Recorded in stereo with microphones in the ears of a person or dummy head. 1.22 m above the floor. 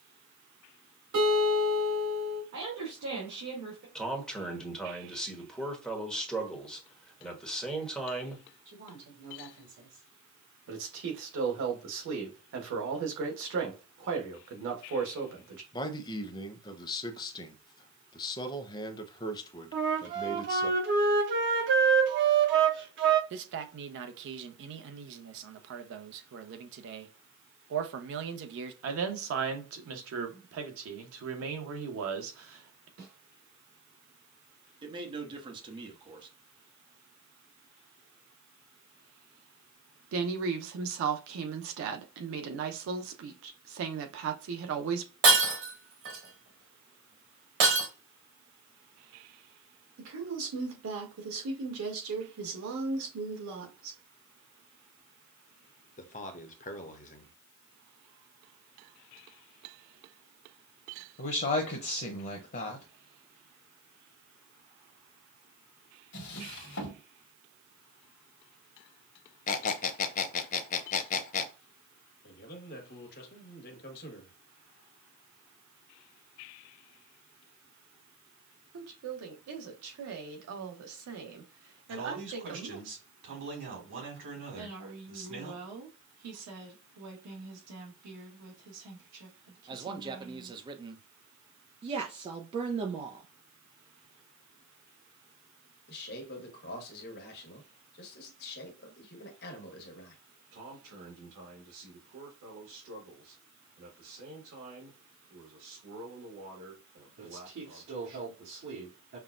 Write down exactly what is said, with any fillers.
I understand she and her... Tom turned in time to see the poor fellow's struggles, and at the same time... She wanted no references. But his teeth still held the sleeve, and for all his great strength, Quadio could not force open the... By the evening of the sixteenth, the subtle hand of Hurstwood had made itself... This fact need not occasion any uneasiness on the part of those who are living today, or for millions of years. I then signed Mister Peggotty to remain where he was. It made no difference to me, of course. Danny Reeves himself came instead and made a nice little speech, saying that Patsy had always... The Colonel smoothed back with a sweeping gesture his long, smooth locks. The thought is paralyzing. I wish I could sing like that. That fool Chessman didn't come sooner. Punch building is a trade, all the same. And, and all I these questions tumbling out one after another. And are you well? He said, wiping his damp beard with his handkerchief. As one Japanese has written, yes, I'll burn them all. The shape of the cross is irrational, just as the shape of the human animal is irrational. Tom turned in time to see the poor fellow's struggles, and at the same time, there was a swirl in the water and a black... His teeth still held the sleeve.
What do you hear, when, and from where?
1.1 s a guitar: 75° right (ahead or behind), 2.5 m
2.5 s a woman speaking: 75° right (ahead or behind), 2 m
4.0 s a man speaking: 5° left (ahead or behind), 1.2 m
8.7 s a woman speaking: 60° right (ahead or behind), 1.9 m
10.7 s a man speaking: 65° right (ahead or behind), 1.3 m
15.7 s a man speaking: 25° left (ahead or behind), 0.6 m
19.7 s a flute: 55° right (ahead or behind), 0.7 m
23.3 s a man speaking: 60° right (ahead or behind), 0.8 m
28.8 s a man speaking: 70° right (ahead or behind), 1.0 m
33.0 s a snare drum: 80° right, 2.5 m
34.8 s a man speaking: 20° right (ahead or behind), 0.9 m
40.1 s a woman speaking: 70° right (ahead or behind), 0.8 m
45.2 s breaking glass: 45° right (ahead or behind), 1.2 m
50.0 s a woman speaking: 75° right (ahead or behind), 1.7 m
56.0 s a man speaking: 40° left (ahead or behind), 0.7 m
61.2 s a woman speaking: 50° left (ahead or behind), 0.7 m
66.1 s a drawer: 60° left (ahead or behind), 1.5 m
69.5 s a squeak: 45° left (ahead or behind), 0.5 m
72.2 s a man speaking: 55° left (ahead or behind), 1.4 m
78.7 s a woman speaking: 80° right, 1.1 m
81.9 s a man speaking: 60° right (ahead or behind), 2 m
84.6 s a woman speaking: 85° right, 1.4 m
89.7 s a man speaking: 20° right (ahead or behind), 0.8 m
91.8 s a woman speaking: 30° right (ahead or behind), 0.6 m
95.9 s a man speaking: 55° left (ahead or behind), 1.4 m
100.5 s a man speaking: 70° right (ahead or behind), 1.5 m
107.2 s a man speaking: 60° right (ahead or behind), 2.5 m